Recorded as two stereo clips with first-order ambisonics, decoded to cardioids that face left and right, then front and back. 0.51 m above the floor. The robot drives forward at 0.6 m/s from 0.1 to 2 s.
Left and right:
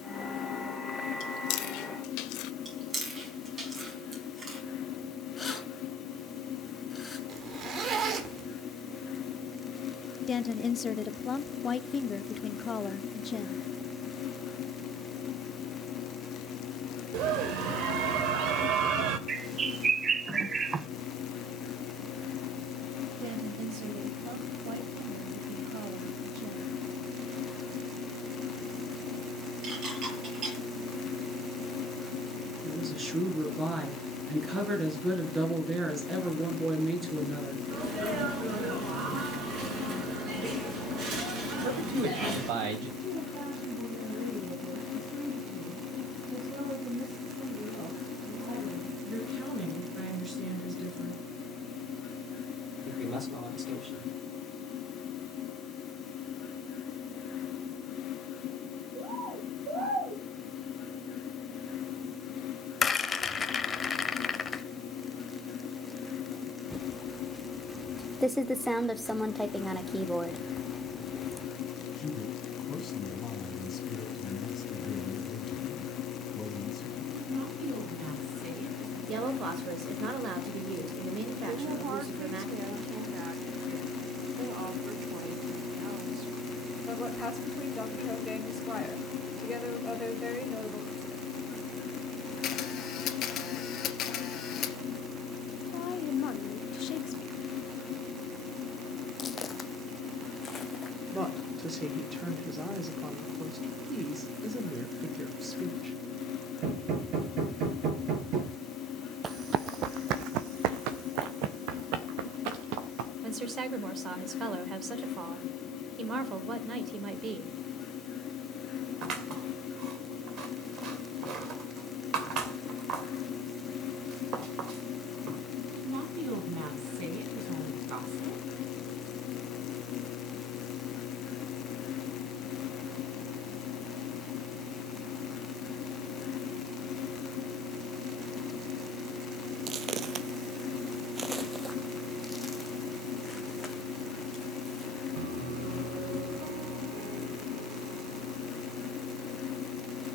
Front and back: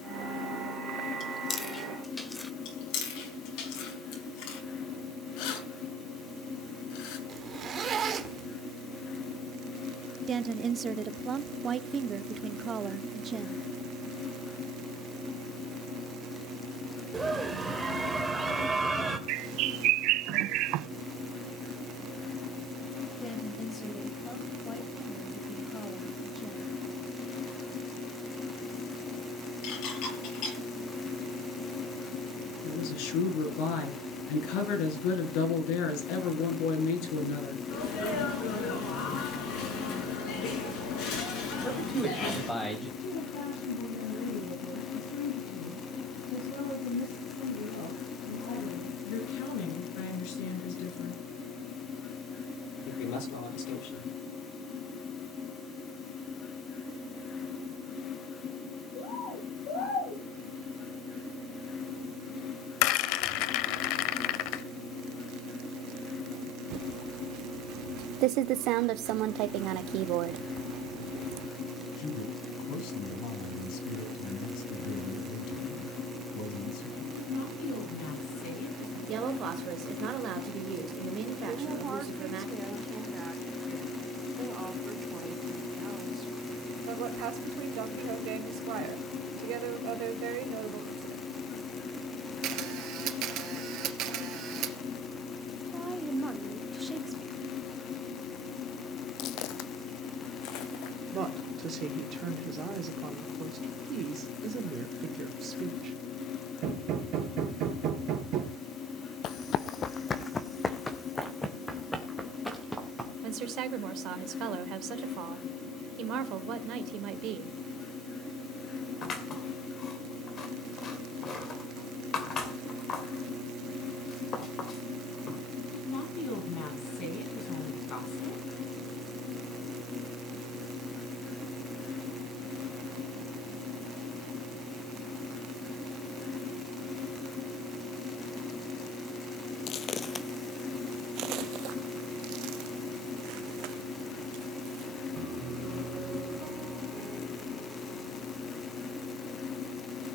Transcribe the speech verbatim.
Danton inserted a plump, white finger between collar and chin. Danton inserted a plump, white finger between collar and chin. It was a shrewd reply, and covered as good a double dare as ever one boy made to another. By your counting, I understand, is different. I think we must know a distinction. This is the sound of someone typing on a keyboard. Yellow phosphorus is not allowed to be used in the manufacture of lucifer material. But what passed between Doctor Hildegard and Squire, together with other very notable Why and Martin to Shakespeare? But to say he turned his eyes upon the first piece is a mere figure of speech. Sir Sagramore saw his fellow have such a fall, he marveled what knight he might be. Not the old man say it was only gossip.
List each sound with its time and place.
1.2 s chewing: 60° left, 1.3 m; by 2.5 s 80° left, 1.2 m
2.6 s chewing: 20° right, 4.5 m
5.4 s keys jangling: 10° left, 4.5 m
7.3 s a zipper: 130° right, 1.6 m
10.3 s a woman speaking: 140° left, 0.7 m
17.1 s a scream: 100° right, 2.5 m
19.3 s a bird: 155° right, 0.5 m
23.2 s a woman speaking: 70° right, 3 m
29.6 s dishes clattering: 35° right, 7 m
32.6 s a woman speaking: 20° right, 5.5 m
37.7 s a sneeze: 40° right, 7 m
41.5 s a man speaking: 80° right, 3.5 m
43.0 s a woman speaking: 5° right, 9 m
49.0 s a woman speaking: 15° right, 6 m
52.8 s a man speaking: 15° right, 9.5 m
59.0 s a bird: 35° right, 7.5 m
62.8 s a rattle: 15° left, 1.0 m
66.7 s typing on a keyboard: straight behind, 0.6 m
72.0 s a man speaking: 25° left, 3.5 m
77.1 s a woman speaking: 30° right, 7 m
79.1 s a woman speaking: 135° right, 1.7 m
81.5 s a woman speaking: 120° right, 1.9 m
86.9 s a woman speaking: straight behind, 3 m
92.4 s a camera shutter: 145° left, 2.5 m
95.7 s a woman speaking: 90° left, 1.1 m
99.2 s footsteps: 20° left, 0.9 m; by 101.0 s 15° left, 2.5 m
101.1 s a woman speaking: 160° right, 1.4 m
106.6 s hammering: 135° right, 3.5 m
109.2 s running footsteps: 30° right, 0.7 m; by 113.1 s 90° right, 2.5 m
113.2 s a woman speaking: 145° right, 1.7 m
119.0 s scissors: 55° right, 2.5 m
125.7 s a woman speaking: 55° right, 5 m
139.7 s footsteps: 45° right, 0.7 m; by 144.9 s 175° left, 2.5 m
145.2 s a piano: 115° right, 2.5 m